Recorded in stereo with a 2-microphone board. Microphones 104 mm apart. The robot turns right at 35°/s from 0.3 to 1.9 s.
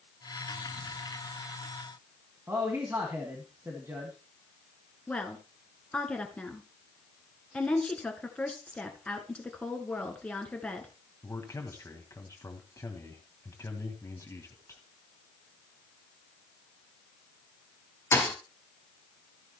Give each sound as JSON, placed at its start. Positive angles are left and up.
{"t": 2.5, "sound": "a man speaking", "side_deg": -25, "distance_m": 2.0}
{"t": 5.1, "sound": "a woman speaking", "side_deg": 10, "distance_m": 2.0}
{"t": 11.2, "sound": "a man speaking", "side_deg": 30, "distance_m": 1.5}
{"t": 18.1, "sound": "a thud", "side_deg": 25, "distance_m": 1.9}